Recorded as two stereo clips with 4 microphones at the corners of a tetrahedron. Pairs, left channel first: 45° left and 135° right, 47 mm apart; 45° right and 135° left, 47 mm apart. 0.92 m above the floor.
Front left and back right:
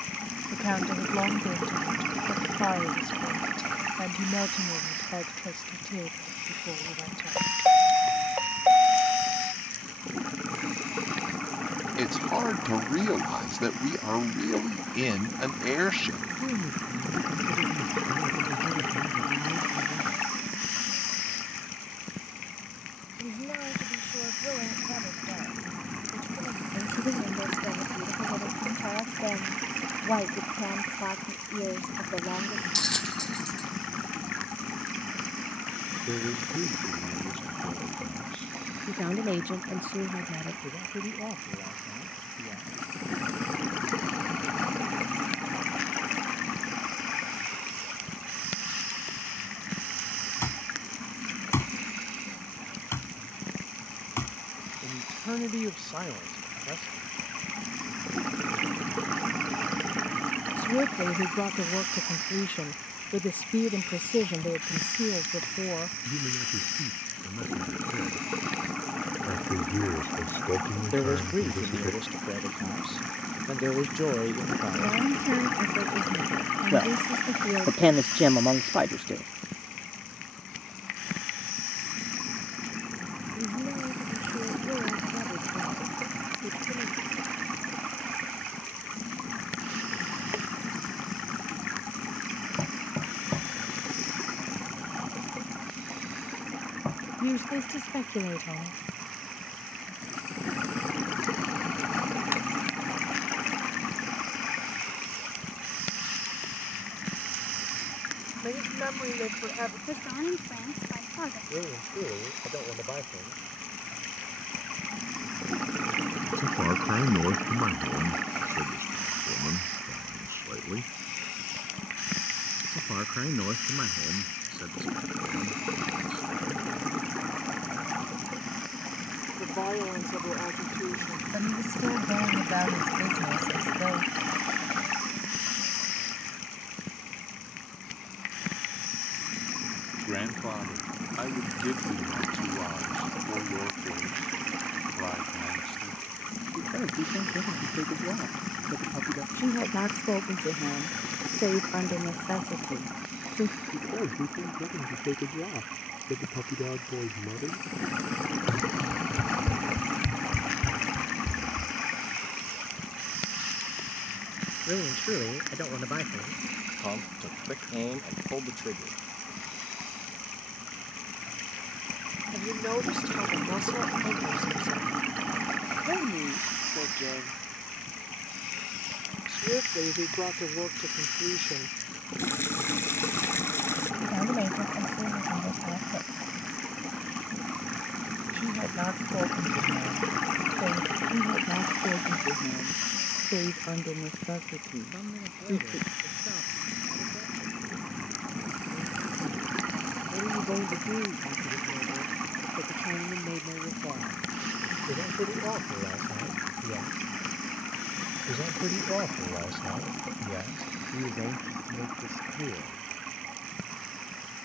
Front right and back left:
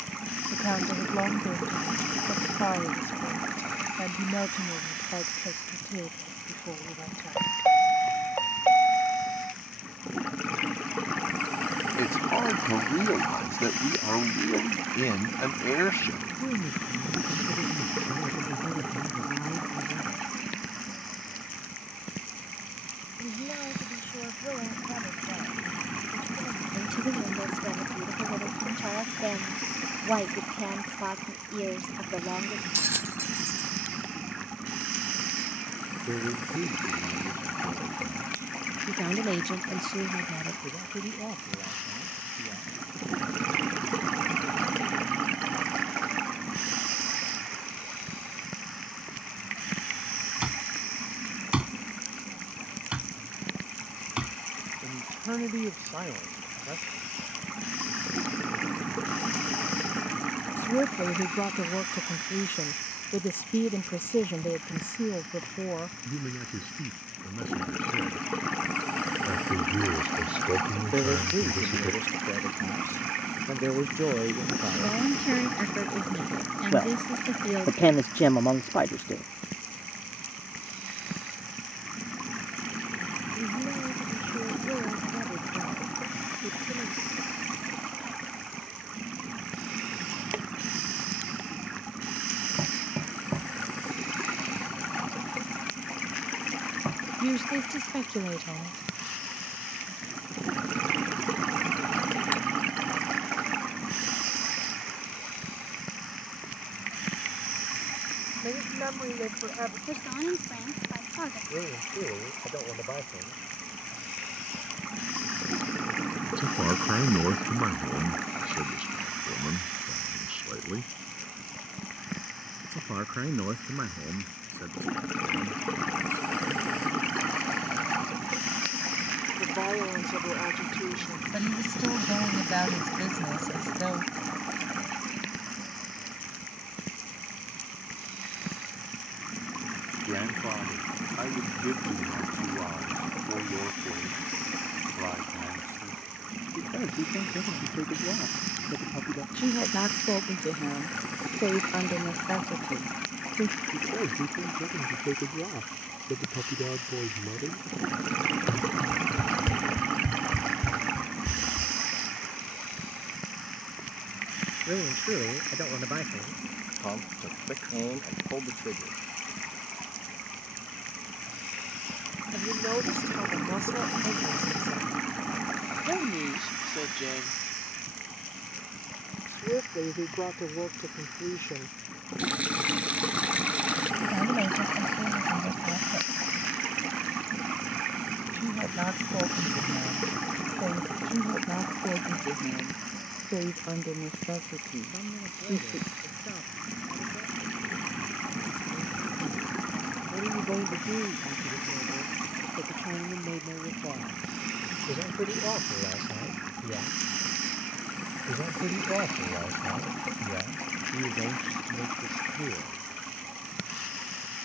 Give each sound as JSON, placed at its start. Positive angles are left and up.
{"t": 0.5, "sound": "a woman speaking", "azimuth_deg": -25}
{"t": 7.3, "sound": "a chime", "azimuth_deg": -80}
{"t": 12.0, "sound": "a man speaking", "azimuth_deg": -50}
{"t": 16.4, "sound": "a woman speaking", "azimuth_deg": -65}
{"t": 23.2, "sound": "a woman speaking", "azimuth_deg": 0}
{"t": 26.8, "sound": "a woman speaking", "azimuth_deg": 60}
{"t": 32.8, "sound": "a bell", "azimuth_deg": 120}
{"t": 36.1, "sound": "a man speaking", "azimuth_deg": 115}
{"t": 38.9, "sound": "a woman speaking", "azimuth_deg": -140}
{"t": 40.6, "sound": "a man speaking", "azimuth_deg": -110}
{"t": 50.4, "sound": "an alarm clock", "azimuth_deg": 70}
{"t": 54.8, "sound": "a man speaking", "azimuth_deg": 130}
{"t": 60.6, "sound": "a woman speaking", "azimuth_deg": -10}
{"t": 66.0, "sound": "a man speaking", "azimuth_deg": 10}
{"t": 69.3, "sound": "a man speaking", "azimuth_deg": 75}
{"t": 70.9, "sound": "a man speaking", "azimuth_deg": 135}
{"t": 74.8, "sound": "a woman speaking", "azimuth_deg": -125}
{"t": 76.7, "sound": "a man speaking", "azimuth_deg": -60}
{"t": 83.3, "sound": "a woman speaking", "azimuth_deg": 180}
{"t": 90.3, "sound": "boiling", "azimuth_deg": -175}
{"t": 92.6, "sound": "knocking", "azimuth_deg": 150}
{"t": 97.2, "sound": "a woman speaking", "azimuth_deg": 50}
{"t": 102.3, "sound": "a ringtone", "azimuth_deg": -95}
{"t": 108.4, "sound": "a woman speaking", "azimuth_deg": 140}
{"t": 109.9, "sound": "a woman speaking", "azimuth_deg": 10}
{"t": 111.5, "sound": "a man speaking", "azimuth_deg": -25}
{"t": 116.3, "sound": "a man speaking", "azimuth_deg": -160}
{"t": 122.6, "sound": "a man speaking", "azimuth_deg": 155}
{"t": 129.4, "sound": "a woman speaking", "azimuth_deg": 55}
{"t": 131.3, "sound": "a woman speaking", "azimuth_deg": -130}
{"t": 140.1, "sound": "a man speaking", "azimuth_deg": 120}
{"t": 146.6, "sound": "a man speaking", "azimuth_deg": -50}
{"t": 149.3, "sound": "a woman speaking", "azimuth_deg": 15}
{"t": 153.7, "sound": "a man speaking", "azimuth_deg": 5}
{"t": 158.5, "sound": "running footsteps", "azimuth_deg": -50}
{"t": 164.7, "sound": "a man speaking", "azimuth_deg": 105}
{"t": 166.8, "sound": "a man speaking", "azimuth_deg": -40}
{"t": 172.3, "sound": "a woman speaking", "azimuth_deg": 155}
{"t": 175.9, "sound": "a woman speaking", "azimuth_deg": -140}
{"t": 179.3, "sound": "a woman speaking", "azimuth_deg": -55}
{"t": 182.2, "sound": "a running tap", "azimuth_deg": 75}
{"t": 184.0, "sound": "a woman speaking", "azimuth_deg": 75}
{"t": 188.3, "sound": "a woman speaking", "azimuth_deg": 170}
{"t": 191.0, "sound": "a woman speaking", "azimuth_deg": 35}
{"t": 194.9, "sound": "a man speaking", "azimuth_deg": -65}
{"t": 200.1, "sound": "a woman speaking", "azimuth_deg": 175}
{"t": 204.9, "sound": "a man speaking", "azimuth_deg": -160}
{"t": 208.3, "sound": "a man speaking", "azimuth_deg": 140}
{"t": 210.9, "sound": "a man speaking", "azimuth_deg": -125}